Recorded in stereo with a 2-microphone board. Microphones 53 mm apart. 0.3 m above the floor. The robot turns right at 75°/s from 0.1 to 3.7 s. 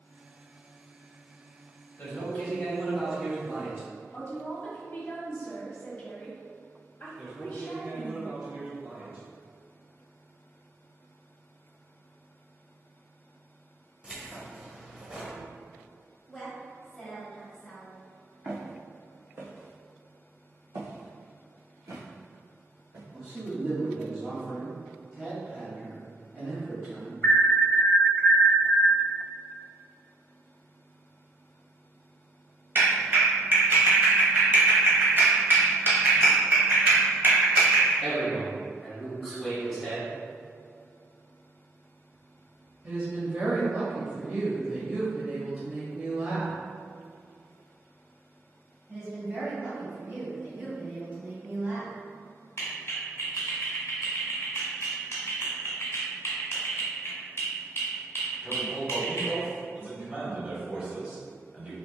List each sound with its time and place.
2.0 s a man speaking: 110° left, 1.7 m; by 3.9 s 125° right, 1.7 m
4.1 s a woman speaking: 35° left (ahead or behind), 1.3 m
7.2 s a man speaking: 25° right (ahead or behind), 0.9 m
14.0 s keys jangling: 20° right (ahead or behind), 1.0 m
16.3 s a woman speaking: 15° left (ahead or behind), 1.8 m
18.4 s footsteps: 20° right (ahead or behind), 1.3 m; by 23.0 s 70° right (ahead or behind), 2.0 m
23.1 s a man speaking: 25° right (ahead or behind), 1.6 m
27.2 s an alarm: 40° left (ahead or behind), 0.7 m
32.8 s a clap: 40° right (ahead or behind), 1.1 m
38.0 s a man speaking: 10° left (ahead or behind), 1.7 m
42.8 s a woman speaking: 25° right (ahead or behind), 1.0 m
48.9 s a woman speaking: 35° right (ahead or behind), 1.8 m
52.6 s a clap: 60° left (ahead or behind), 1.6 m
58.4 s a man speaking: 25° right (ahead or behind), 1.7 m